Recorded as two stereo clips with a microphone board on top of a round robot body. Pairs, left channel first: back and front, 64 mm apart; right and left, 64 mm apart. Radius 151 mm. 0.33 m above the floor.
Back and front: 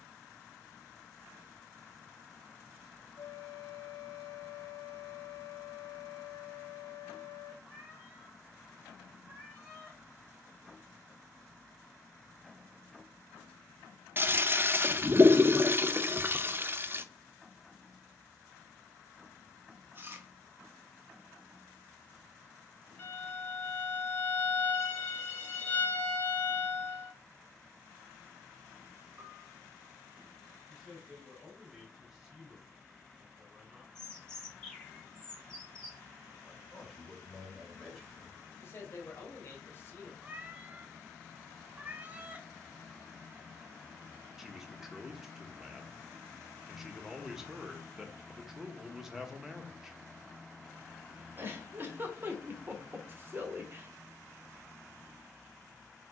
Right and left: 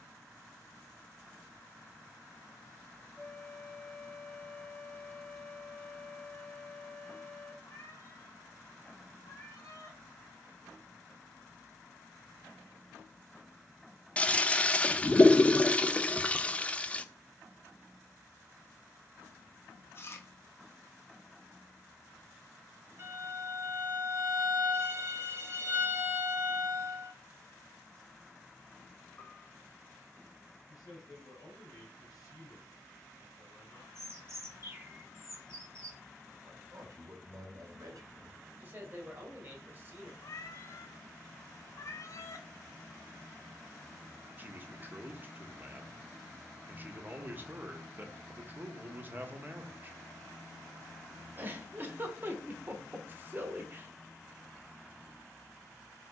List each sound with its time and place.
3.2 s a flute: 175° right, 0.7 m
7.6 s a cat meowing: 50° right, 2.5 m
14.2 s a toilet flushing: 30° right, 0.5 m
19.9 s chewing: 45° right, 1.1 m
23.0 s a violin: 125° left, 2 m
29.2 s a piano: 45° right, 1.3 m
30.7 s a man speaking: 75° right, 2.5 m
34.0 s a bird: 105° left, 1.9 m
36.4 s a man speaking: 95° left, 2 m
38.6 s a man speaking: 135° left, 1.9 m
40.2 s a cat meowing: 60° right, 0.7 m
44.4 s a man speaking: 80° left, 1.1 m
51.4 s a giggle: 45° left, 1.2 m